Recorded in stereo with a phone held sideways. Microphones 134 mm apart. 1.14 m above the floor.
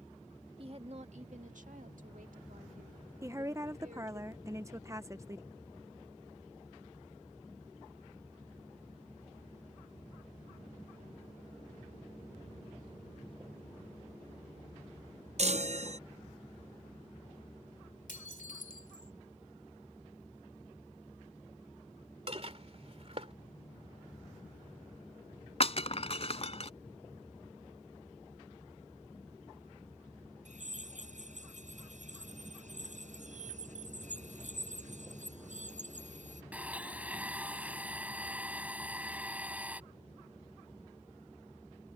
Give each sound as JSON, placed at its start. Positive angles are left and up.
{"t": 0.6, "sound": "a woman speaking", "side_deg": -45}
{"t": 3.2, "sound": "a woman speaking", "side_deg": -25}
{"t": 15.4, "sound": "a chime", "side_deg": -55}
{"t": 18.1, "sound": "dishes clattering", "side_deg": 80}
{"t": 22.3, "sound": "dishes clattering", "side_deg": -50}
{"t": 25.6, "sound": "breaking glass", "side_deg": 50}
{"t": 30.4, "sound": "a drill", "side_deg": -65}
{"t": 36.5, "sound": "a blender", "side_deg": -10}